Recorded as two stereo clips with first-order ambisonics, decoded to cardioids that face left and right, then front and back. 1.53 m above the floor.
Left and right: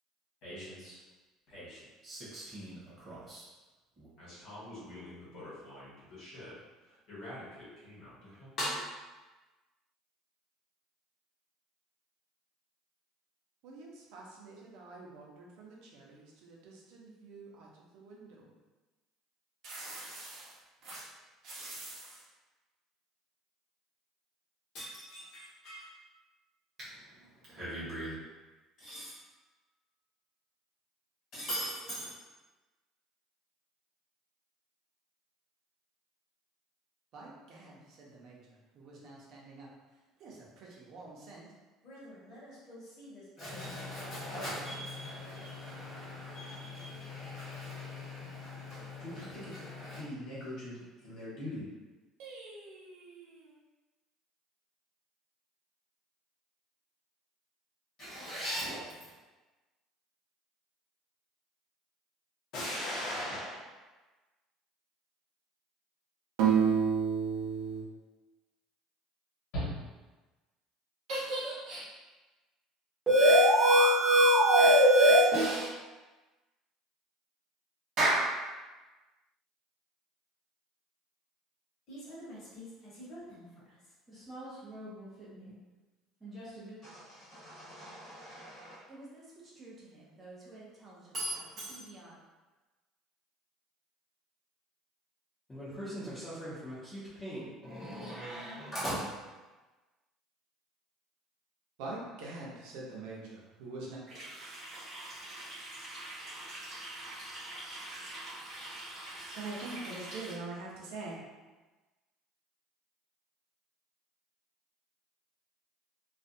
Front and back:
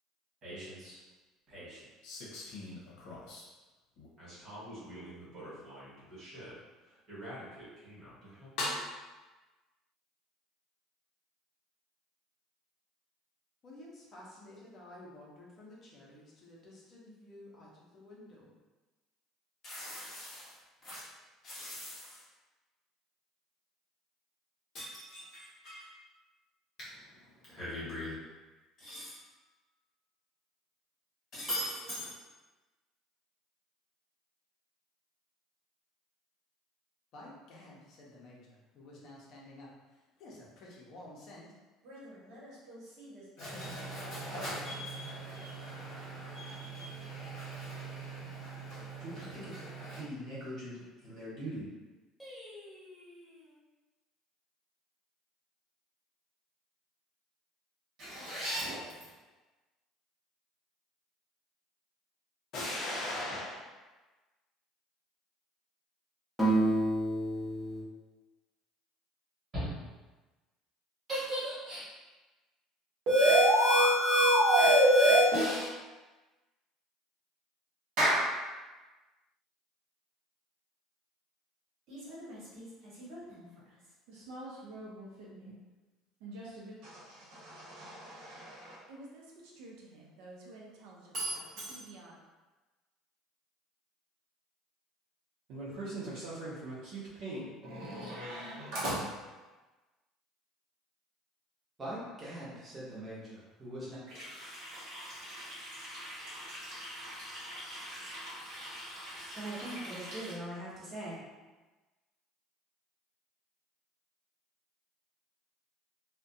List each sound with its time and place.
0.4 s a man speaking: 125° left, 1.4 m
2.0 s a man speaking: 15° right, 0.7 m
4.2 s a man speaking: 120° left, 1.2 m
8.6 s a snare drum: 35° left, 0.6 m
13.6 s a woman speaking: 65° right, 0.6 m
19.6 s tearing paper: 55° right, 0.7 m
24.8 s dishes clattering: 60° left, 1.0 m
26.8 s breathing: 40° right, 0.8 m
28.8 s dishes clattering: 50° left, 1.2 m
31.5 s breaking glass: 110° left, 1.8 m
37.1 s a man speaking: 45° right, 0.6 m
41.8 s a woman speaking: 140° left, 1.0 m
43.4 s a squeak: 40° left, 0.9 m
49.0 s a man speaking: 130° left, 1.2 m
52.2 s singing: 90° right, 0.5 m
58.0 s a zipper: 140° left, 1.2 m
62.5 s an explosion: 50° left, 0.6 m
66.4 s a guitar: 95° right, 0.5 m
69.5 s a shout: 110° left, 1.1 m
71.1 s a giggle: 120° right, 0.9 m
73.1 s an alarm: 175° right, 0.8 m
75.3 s a snare drum: 135° right, 1.0 m
78.0 s a clap: 145° right, 1.3 m
81.9 s a woman speaking: 140° left, 1.1 m
84.1 s a woman speaking: 175° right, 0.6 m
86.8 s sawing: 155° left, 0.9 m
88.9 s a woman speaking: 165° right, 0.5 m
91.1 s breaking glass: 145° right, 1.1 m
95.5 s a man speaking: 165° left, 0.6 m
97.6 s a door slam: 165° left, 0.7 m
101.8 s a man speaking: 105° right, 0.7 m
104.1 s a running tap: 155° right, 1.1 m
109.3 s a woman speaking: 110° right, 0.6 m